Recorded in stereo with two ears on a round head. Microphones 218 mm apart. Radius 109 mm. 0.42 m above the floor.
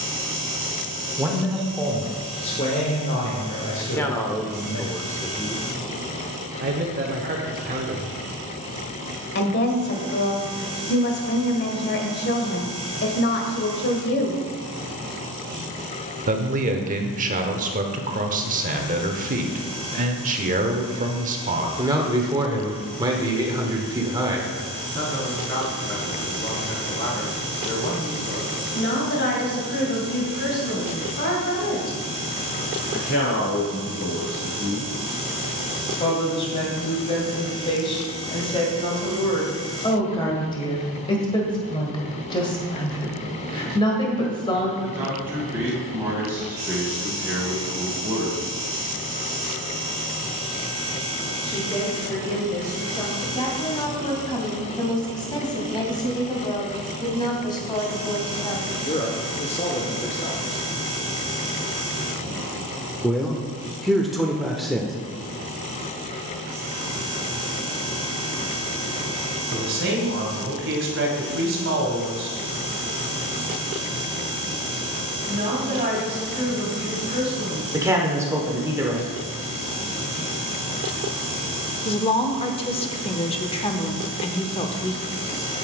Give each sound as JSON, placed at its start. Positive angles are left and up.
{"t": 1.2, "sound": "a man speaking", "side_deg": -10, "distance_m": 1.2}
{"t": 3.8, "sound": "a man speaking", "side_deg": 10, "distance_m": 0.9}
{"t": 6.6, "sound": "a man speaking", "side_deg": -35, "distance_m": 1.0}
{"t": 9.3, "sound": "a woman speaking", "side_deg": 45, "distance_m": 1.4}
{"t": 16.3, "sound": "a man speaking", "side_deg": -35, "distance_m": 0.9}
{"t": 21.8, "sound": "a man speaking", "side_deg": -15, "distance_m": 1.2}
{"t": 24.9, "sound": "a man speaking", "side_deg": 30, "distance_m": 3.5}
{"t": 28.8, "sound": "a woman speaking", "side_deg": 45, "distance_m": 3.0}
{"t": 32.9, "sound": "a man speaking", "side_deg": 55, "distance_m": 4.5}
{"t": 36.0, "sound": "a woman speaking", "side_deg": 25, "distance_m": 2.5}
{"t": 39.8, "sound": "a woman speaking", "side_deg": 20, "distance_m": 1.9}
{"t": 44.8, "sound": "a man speaking", "side_deg": -10, "distance_m": 3.0}
{"t": 51.4, "sound": "a woman speaking", "side_deg": 15, "distance_m": 1.7}
{"t": 53.2, "sound": "a woman speaking", "side_deg": 20, "distance_m": 2.0}
{"t": 58.7, "sound": "a man speaking", "side_deg": 25, "distance_m": 0.9}
{"t": 63.0, "sound": "a man speaking", "side_deg": 0, "distance_m": 0.8}
{"t": 69.5, "sound": "a man speaking", "side_deg": -55, "distance_m": 1.9}
{"t": 75.3, "sound": "a woman speaking", "side_deg": -30, "distance_m": 3.0}
{"t": 77.7, "sound": "a man speaking", "side_deg": -15, "distance_m": 1.4}
{"t": 81.8, "sound": "a woman speaking", "side_deg": 25, "distance_m": 0.8}